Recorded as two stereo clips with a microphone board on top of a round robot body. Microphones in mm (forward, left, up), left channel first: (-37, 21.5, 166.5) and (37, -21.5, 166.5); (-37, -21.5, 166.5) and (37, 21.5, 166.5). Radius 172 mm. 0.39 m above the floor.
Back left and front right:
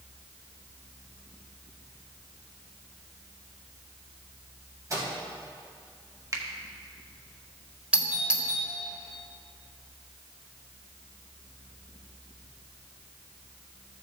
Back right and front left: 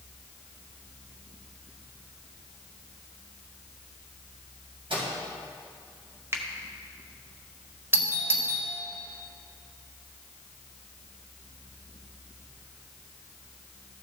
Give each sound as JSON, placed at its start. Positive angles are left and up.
{"t": 4.9, "sound": "a microwave", "azimuth_deg": 20, "distance_m": 2.5}
{"t": 6.3, "sound": "a finger snap", "azimuth_deg": -10, "distance_m": 1.5}
{"t": 7.9, "sound": "a doorbell", "azimuth_deg": 25, "distance_m": 1.8}